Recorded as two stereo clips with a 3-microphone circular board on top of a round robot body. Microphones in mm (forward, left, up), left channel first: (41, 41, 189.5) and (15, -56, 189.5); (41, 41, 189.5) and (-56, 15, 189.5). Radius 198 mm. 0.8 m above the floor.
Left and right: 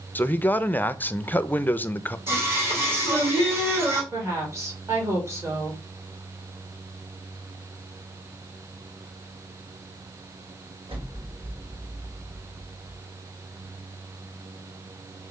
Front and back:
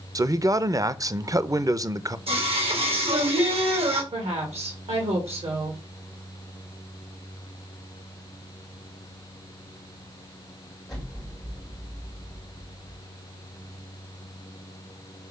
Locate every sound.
0.1 s a man speaking: 145° left, 0.7 m
2.3 s singing: 170° right, 2.5 m
4.1 s a woman speaking: 170° right, 3 m
10.9 s an explosion: 70° right, 1.9 m